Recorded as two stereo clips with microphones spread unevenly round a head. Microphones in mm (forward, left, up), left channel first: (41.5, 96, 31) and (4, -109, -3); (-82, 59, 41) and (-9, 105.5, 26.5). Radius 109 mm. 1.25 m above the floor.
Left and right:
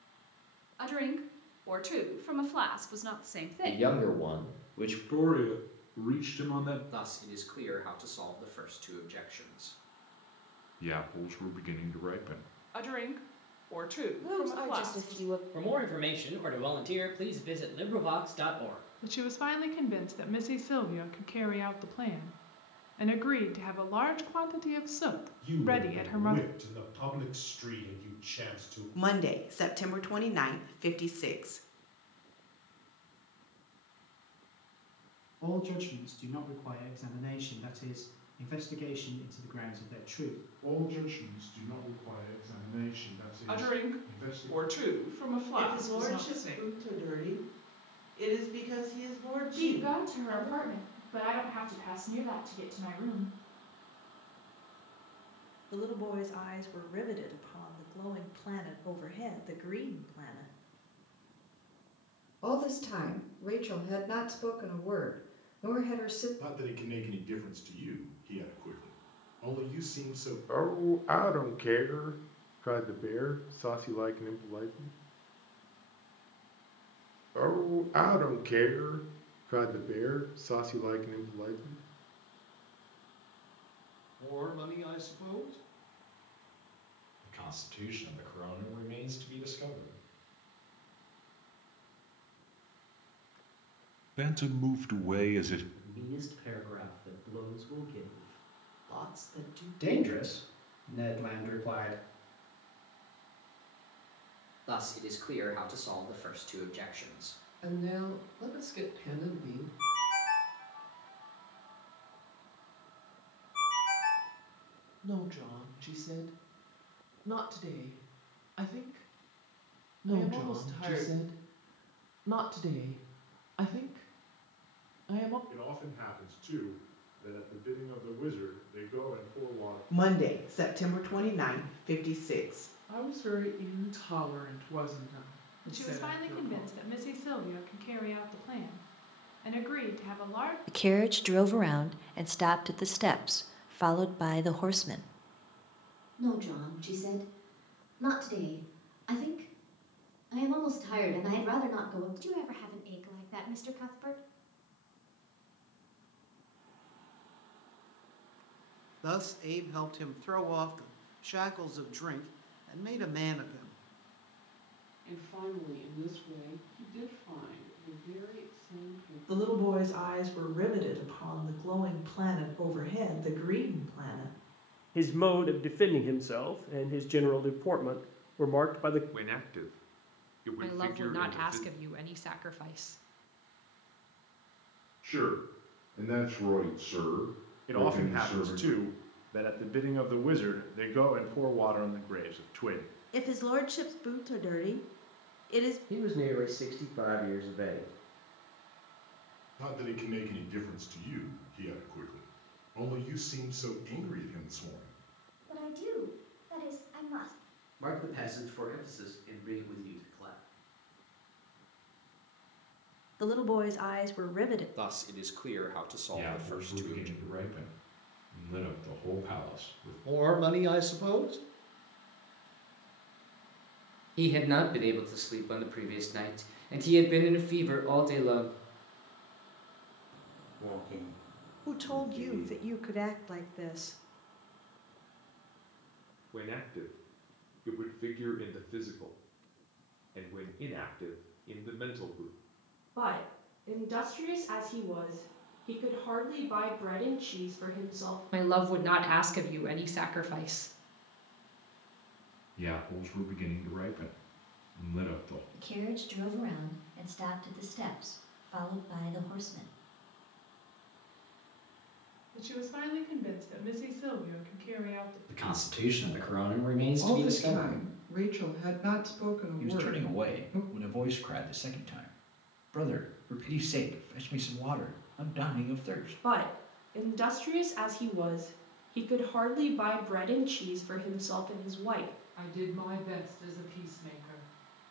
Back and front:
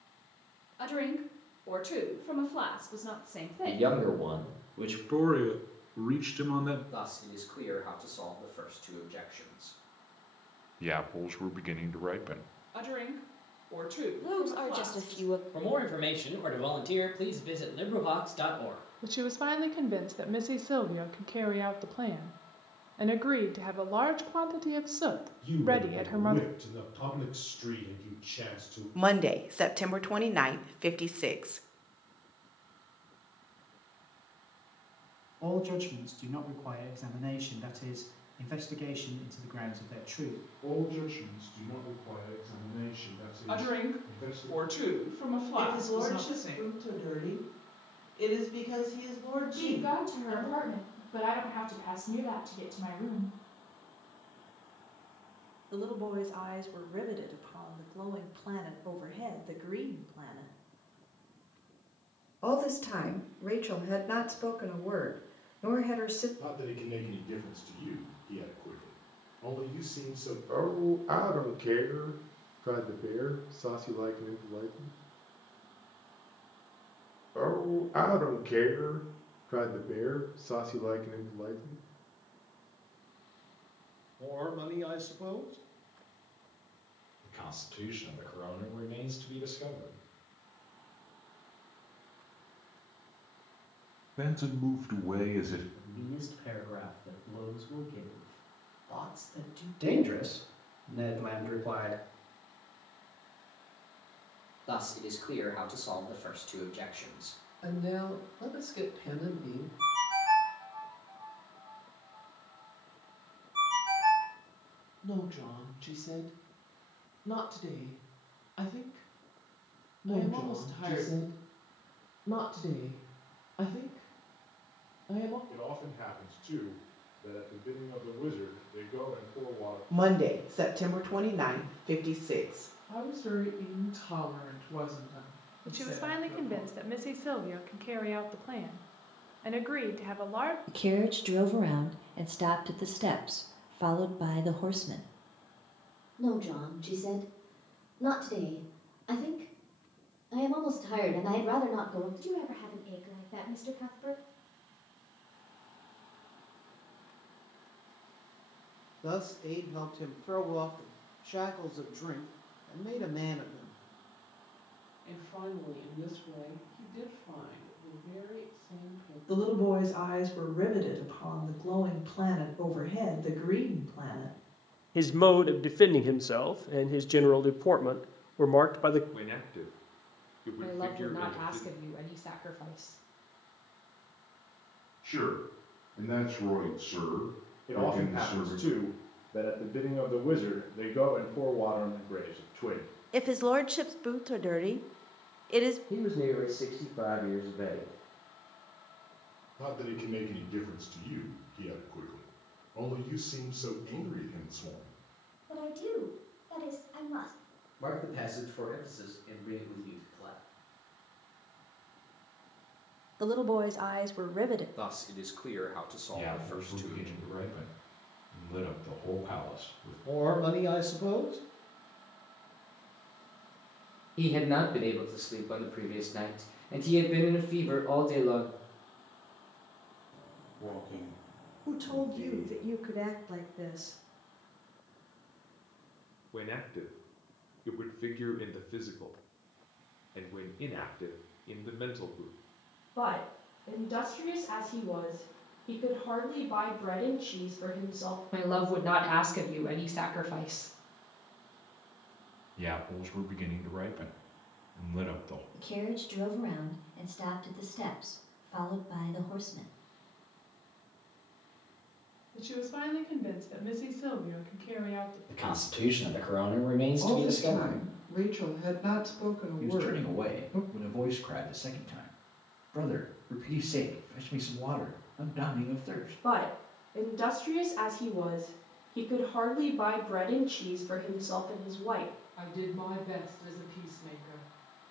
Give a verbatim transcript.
A drink, or two, from a flask was not the same The thing. younger one, which Victoria reached him on that. Thus, it is clear how to solve the first two objections. The apples were beginning to ripen. A drink, or two, Those from a are flask. Just a few of. For more information or to volunteer, please visit LibriVox dot org. But she was finally convinced that Missy Sylvia could carry out the plan, and agreed to have a large quantity of soot you ready at her mother's. In the public street and you chanced to. Monday, September twenty-ninth, fifty-six. All judgments do not require examination, that is, investigation into the grounds of their truth. All judgments do not require examination, that is, a drink or two from a flask. If his lordship's boots are dirty, it is because he is Lord B. She'd gone to her apartment, but I don't have to pass near that to get to my room. The little boy's eyes were riveted upon the glowing planet overhead, the green planet. All this time, Rachel had not spoken a word, nor had her sister. Not that it can make any difference to you, he added quickly. Although you seem so. Oh, I don't care, cried the bear, saucy-like and impolitely. Oh, I don't care, cried the bear, saucy-like and impolitely. More money, I suppose? The constitution of the corona remains to be discovered. Benton moved away as if. Pleased paragraph that blows will give. Thoughts that do. Dangerous, Ned Land replied. Thus, it is clear how to solve the first two objections. And now, let us get pen and ink. No, John, she said. Not today. I think. No, I am John, almost tired. She said. Not today. I think. I am up. It often happens, too, that at the bidding of the wizard, they go and pour water. Monday, September twenty-ninth, fifty-six. I was very intolerant, wasn't I? But she was finally convinced that Missy Sylvia could carry out the plan, and agreed to have a large. The carriage drove around and stopped at the steps, followed by the horseman. No, John, she said. Not today. I think. I am almost tired, and I'd rather not go. Did you ever have an ache like that, Mister Cuthbert? Thus, Abe helped him throw off the shackles of drink and made a man of him. And finally, in this way, he did find the very same place. The little boy's eyes were riveted upon the glowing planet overhead, the green planet. His mode of defending himself and his general deportment were marked by the. When active, it would My love would not ask of you any sacrifice. Sure, and that's right, sir. It often happens, too, that at the bidding of the wizard, they go and pour water on the graves of twins. If his lordship's boots are dirty, it is. He was nearly sixty-five years of age. Not that it can make any difference to you, he added quickly. Only you seemed so angry at him this morning. But I do. That is, I must. Mark the passage for emphasis and bring it with you to clap. The little boy's eyes were riveted. Thus, it is clear how to solve yeah, the first two. Beginning to ripen and lit up the whole palace with more money, I suppose. He had not been able to sleep on the previous night, and he had been in a fever all day long. Walking. Who told you that you could act like this? When active, it would figure in the physical, and when inactive, in the mental group. But, industrious as he was, he could hardly buy bread and cheese for himself. My love would not ask of you any sacrifice. The apples were beginning to ripen and lit up the. The carriage drove around and stopped at the steps, followed by the horseman. But she was finally convinced that Missy Sylvia could carry out the. The constitution of the corona remains to be discovered. All this time, Rachel had not spoken a word. He was turning away when a voice cried the second time. Brother, for pity's sake, fetch me some water. I'm dying of thirst. But, industrious as he was, he could hardly buy bread and cheese for himself and his wife. I did my best as a peacemaker.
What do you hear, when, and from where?
0.8 s a woman speaking: 125° right, 1.8 m; by 3.8 s 40° right, 0.9 m
3.6 s a man speaking: 30° left, 1.4 m
5.1 s a man speaking: 90° left, 2.5 m
6.9 s a man speaking: 80° right, 2 m
10.8 s a man speaking: 110° left, 0.8 m
12.7 s a woman speaking: 5° right, 1.1 m
14.2 s a woman speaking: 165° right, 1.0 m
15.5 s a man speaking: 155° right, 1.5 m
19.0 s a woman speaking: 75° left, 0.8 m
25.4 s a man speaking: 115° right, 4.5 m
28.9 s a woman speaking: 105° left, 0.8 m
35.4 s a man speaking: 90° left, 2.5 m
40.6 s a man speaking: 95° right, 3 m
43.5 s a woman speaking: 120° right, 2.5 m
45.6 s a woman speaking: 145° right, 3 m
49.5 s a woman speaking: 130° right, 1.6 m
55.7 s a woman speaking: 30° left, 1.6 m
62.4 s a woman speaking: 150° left, 1.8 m
66.4 s a man speaking: 90° right, 4 m
70.5 s a man speaking: 5° right, 0.8 m
77.3 s a man speaking: 60° right, 1.0 m
84.2 s a man speaking: 90° left, 1.8 m
87.2 s a man speaking: 115° right, 3.5 m
94.2 s a man speaking: 45° right, 0.7 m
95.7 s a woman speaking: 120° right, 3 m
99.8 s a man speaking: 30° left, 3 m
104.7 s a man speaking: 135° right, 3 m
107.6 s a woman speaking: 150° right, 3 m
109.8 s a ringtone: 80° left, 1.8 m
115.0 s a woman speaking: 140° right, 1.6 m
120.0 s a woman speaking: 80° right, 0.7 m
125.5 s a man speaking: 110° right, 4 m
129.9 s a woman speaking: 50° left, 1.0 m
132.9 s a woman speaking: 70° right, 1.0 m
135.7 s a woman speaking: 100° left, 1.3 m
140.7 s a woman speaking: 10° right, 0.5 m
146.2 s a woman speaking: 100° right, 3.5 m
152.2 s a woman speaking: 100° right, 1.4 m
159.0 s a man speaking: 80° right, 0.7 m
165.1 s a woman speaking: 120° right, 3.5 m
169.3 s a woman speaking: 120° right, 2.5 m
174.9 s a man speaking: 160° left, 0.5 m
179.1 s a man speaking: 110° right, 0.7 m
180.6 s a woman speaking: 80° right, 0.6 m
185.0 s a man speaking: 110° right, 3 m
187.7 s a man speaking: 85° right, 0.7 m
193.1 s a woman speaking: 115° left, 0.8 m
195.9 s a man speaking: 80° right, 0.9 m
199.6 s a man speaking: 90° right, 4 m
205.5 s a woman speaking: 145° right, 3 m
207.8 s a man speaking: 135° right, 1.7 m
213.2 s a woman speaking: 55° left, 0.7 m
214.8 s a man speaking: 60° right, 0.9 m
216.1 s a man speaking: 115° right, 4.5 m
220.1 s a man speaking: 75° right, 1.0 m
224.2 s a man speaking: 65° right, 1.1 m
230.1 s footsteps: 105° right, 2 m; by 232.7 s 110° right, 4 m
231.7 s a woman speaking: 15° right, 1.3 m
236.3 s a man speaking: 160° right, 0.8 m
243.0 s a woman speaking: 120° right, 2.5 m
248.3 s a woman speaking: 65° right, 1.5 m
252.6 s a man speaking: 65° left, 2.5 m
255.5 s a woman speaking: 125° right, 2.5 m
262.3 s a woman speaking: 145° right, 3 m
265.3 s a man speaking: 100° right, 4.5 m
267.0 s a woman speaking: 140° right, 3.5 m
269.6 s a man speaking: 40° right, 1.7 m
276.2 s a woman speaking: 85° right, 2.5 m
282.4 s a woman speaking: 90° right, 3 m